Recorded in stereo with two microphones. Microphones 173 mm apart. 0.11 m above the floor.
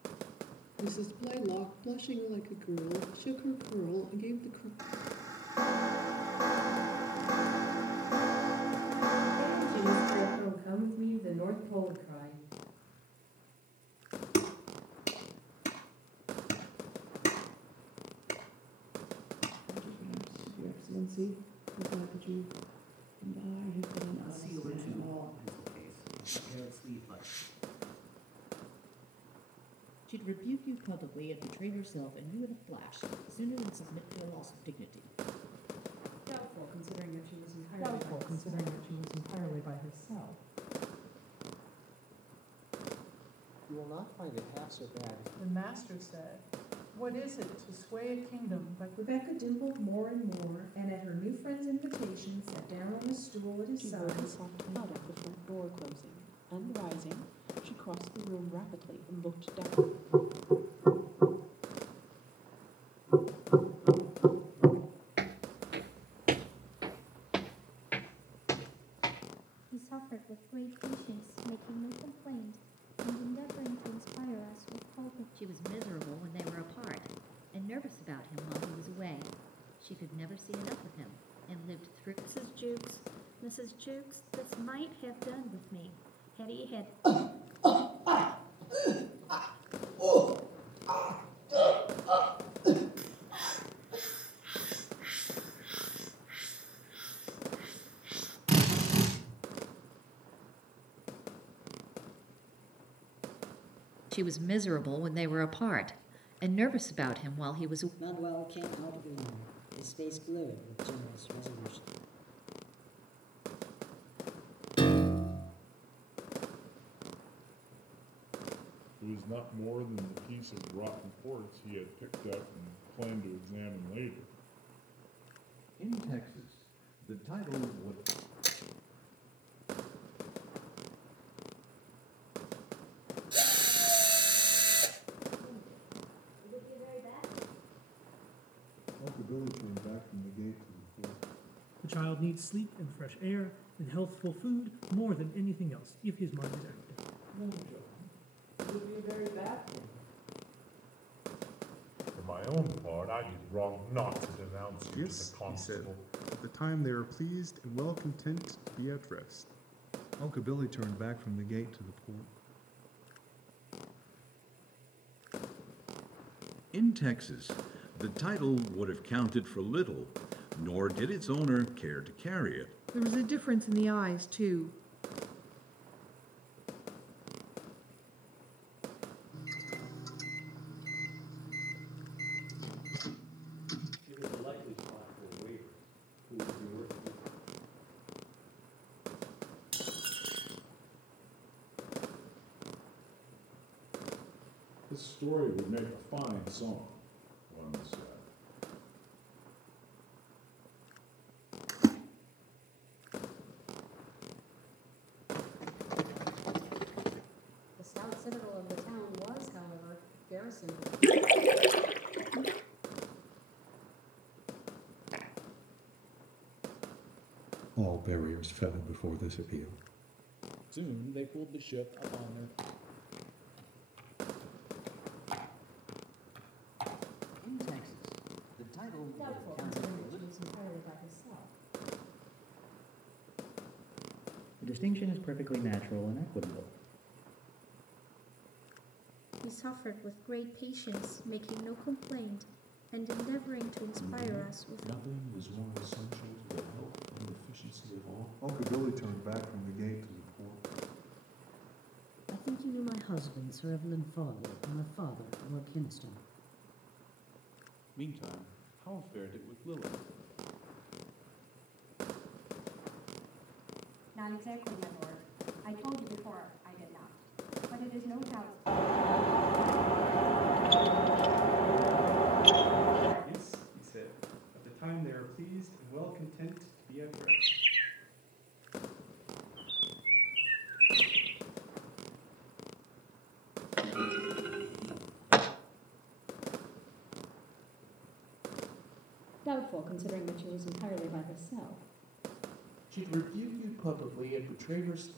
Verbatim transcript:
Missus Blaylock, blushing like a girl, shook her curl and gave the curl. Come with me to the North Pole, cried. Your Excellency, I'm glad that you and I have been I'll see you over to all pencil case. Carrot sleeve button. She'd rebuke you publicly and betray herself, and you in a flash, sooner than submit to a loss of dignity. Doubtful, considering that she was entirely Doubtful, by considering that she was entirely by herself. You will not find it half so bad. The master said, "What is it to sway a kingdom?" But Rebecca dimpled more and more, and at her new friend's invitation, sat down on a stool at his side. She heard the soft thud of the front door closing, and rising, she crossed the room rapidly and looked down. He suffered with great patience, making no complaint, and endeavoring to inspire us with hope. She was miserable when they were apart, and nervous about him while he was away. She could never see enough of him, and lived through Missus Jukes. Missus Jukes, this might have done with me. Had he had... She was miserable when they were apart, and nervous about him while he was... Manuel came out of the room, his face glowing with generous resolution. It was not more than the piece of rotten quartz he had picked up and planned to examine later. In Texas, the title was... Back from the gate to the fort. The child needs sleep and fresh air and healthful food more than anything else, if his mind is active. No, John. It would be a very bad thing. For my own part, I did wrong not to denounce you yes, to the constable. At the time they were pleased and well content to be at rest. Uncle Billy turned back from the gate to the port. In Texas, the title would have counted for little, nor did its owner care to carry it. There was a difference in the eyes, too. It was a likely spot for a waiter who would be working with her. This story would make a fine song. One said. The stout citadel of the town was, however, garrisoned. All barriers fell before this appeal. Soon they pulled the ship up on their... Doubtful, considering that she was entirely by herself. The distinction is perfectly natural and equitable. He suffered with great patience, making no complaint, and endeavoring to inspire mm-hmm. us with... Nothing is more essential to the health and efficiency of all. Uncle Billy turned back from the gate to the port. I think you knew my husband, Sir Evelyn Fowler, and my father, Lord Kinston. Meantime, how fared it with Lily? Not exactly, my lord. I told you before I did not. But it is no doubt. Yes, he said. At the time they are pleased and well content to be at rest. Doubtful, considering that she was entirely by herself. She'd rebuke you publicly and betray herself.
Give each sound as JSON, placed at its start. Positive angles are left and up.
{"t": 0.8, "sound": "a woman speaking", "side_deg": 50, "distance_m": 2.0}
{"t": 4.8, "sound": "a chime", "side_deg": -20, "distance_m": 4.0}
{"t": 9.4, "sound": "a woman speaking", "side_deg": -75, "distance_m": 9.0}
{"t": 14.3, "sound": "a clap", "side_deg": 45, "distance_m": 2.0}
{"t": 19.6, "sound": "a woman speaking", "side_deg": -55, "distance_m": 3.0}
{"t": 24.2, "sound": "a man speaking", "side_deg": -15, "distance_m": 8.5}
{"t": 26.2, "sound": "a whoosh", "side_deg": 20, "distance_m": 1.9}
{"t": 30.1, "sound": "a woman speaking", "side_deg": 45, "distance_m": 1.8}
{"t": 36.3, "sound": "a woman speaking", "side_deg": -65, "distance_m": 7.0}
{"t": 37.8, "sound": "a woman speaking", "side_deg": -5, "distance_m": 4.5}
{"t": 43.7, "sound": "a man speaking", "side_deg": -15, "distance_m": 4.0}
{"t": 45.4, "sound": "a woman speaking", "side_deg": -15, "distance_m": 6.0}
{"t": 49.0, "sound": "a woman speaking", "side_deg": -55, "distance_m": 6.5}
{"t": 53.8, "sound": "a woman speaking", "side_deg": -5, "distance_m": 3.0}
{"t": 59.8, "sound": "knocking", "side_deg": -5, "distance_m": 1.0}
{"t": 65.2, "sound": "footsteps", "side_deg": -85, "distance_m": 1.0}
{"t": 69.7, "sound": "a woman speaking", "side_deg": 15, "distance_m": 5.0}
{"t": 75.3, "sound": "a woman speaking", "side_deg": -10, "distance_m": 1.6}
{"t": 82.2, "sound": "a woman speaking", "side_deg": 10, "distance_m": 1.6}
{"t": 87.0, "sound": "a shout", "side_deg": -30, "distance_m": 4.5}
{"t": 93.0, "sound": "a bird", "side_deg": -5, "distance_m": 1.2}
{"t": 98.5, "sound": "a drill", "side_deg": -40, "distance_m": 6.5}
{"t": 104.1, "sound": "a woman speaking", "side_deg": 5, "distance_m": 1.4}
{"t": 108.0, "sound": "a man speaking", "side_deg": 35, "distance_m": 2.0}
{"t": 114.8, "sound": "a piano", "side_deg": 30, "distance_m": 1.2}
{"t": 119.0, "sound": "a man speaking", "side_deg": -40, "distance_m": 2.5}
{"t": 125.8, "sound": "a man speaking", "side_deg": -10, "distance_m": 3.5}
{"t": 128.1, "sound": "a camera shutter", "side_deg": 80, "distance_m": 1.0}
{"t": 133.3, "sound": "a drill", "side_deg": -25, "distance_m": 1.3}
{"t": 135.4, "sound": "a woman speaking", "side_deg": -70, "distance_m": 5.5}
{"t": 139.0, "sound": "a man speaking", "side_deg": 40, "distance_m": 5.0}
{"t": 141.8, "sound": "a man speaking", "side_deg": 15, "distance_m": 1.6}
{"t": 147.3, "sound": "a woman speaking", "side_deg": -60, "distance_m": 7.5}
{"t": 152.2, "sound": "a man speaking", "side_deg": -10, "distance_m": 5.5}
{"t": 154.9, "sound": "a man speaking", "side_deg": 20, "distance_m": 1.0}
{"t": 160.2, "sound": "a man speaking", "side_deg": -5, "distance_m": 1.5}
{"t": 166.7, "sound": "a man speaking", "side_deg": 5, "distance_m": 1.1}
{"t": 172.9, "sound": "a woman speaking", "side_deg": -10, "distance_m": 1.1}
{"t": 179.3, "sound": "a microwave", "side_deg": 20, "distance_m": 1.0}
{"t": 184.1, "sound": "a man speaking", "side_deg": -40, "distance_m": 7.0}
{"t": 189.7, "sound": "dishes clattering", "side_deg": -30, "distance_m": 1.2}
{"t": 194.9, "sound": "a man speaking", "side_deg": -70, "distance_m": 5.0}
{"t": 201.7, "sound": "a splash", "side_deg": -20, "distance_m": 0.7}
{"t": 205.3, "sound": "running footsteps", "side_deg": 15, "distance_m": 2.5}
{"t": 207.8, "sound": "a woman speaking", "side_deg": -15, "distance_m": 5.5}
{"t": 211.0, "sound": "a splash", "side_deg": 50, "distance_m": 0.8}
{"t": 215.1, "sound": "a clap", "side_deg": -65, "distance_m": 4.0}
{"t": 217.8, "sound": "a man speaking", "side_deg": -40, "distance_m": 2.0}
{"t": 220.7, "sound": "a man speaking", "side_deg": -30, "distance_m": 1.8}
{"t": 222.6, "sound": "typing on a keyboard", "side_deg": -35, "distance_m": 4.0}
{"t": 227.4, "sound": "a man speaking", "side_deg": 25, "distance_m": 5.5}
{"t": 229.2, "sound": "a woman speaking", "side_deg": -45, "distance_m": 6.5}
{"t": 234.6, "sound": "a man speaking", "side_deg": 10, "distance_m": 2.0}
{"t": 239.4, "sound": "a woman speaking", "side_deg": 20, "distance_m": 1.7}
{"t": 244.0, "sound": "a man speaking", "side_deg": -45, "distance_m": 4.0}
{"t": 248.4, "sound": "a man speaking", "side_deg": -20, "distance_m": 6.5}
{"t": 252.3, "sound": "a woman speaking", "side_deg": 20, "distance_m": 1.3}
{"t": 258.0, "sound": "a man speaking", "side_deg": 5, "distance_m": 4.5}
{"t": 264.1, "sound": "a woman speaking", "side_deg": -15, "distance_m": 10.0}
{"t": 268.7, "sound": "a doorbell", "side_deg": 35, "distance_m": 4.0}
{"t": 273.2, "sound": "a man speaking", "side_deg": -65, "distance_m": 8.0}
{"t": 277.3, "sound": "a bird", "side_deg": -30, "distance_m": 1.9}
{"t": 283.8, "sound": "a clunk", "side_deg": -10, "distance_m": 2.0}
{"t": 289.4, "sound": "a woman speaking", "side_deg": -5, "distance_m": 3.0}
{"t": 292.9, "sound": "a woman speaking", "side_deg": -45, "distance_m": 6.0}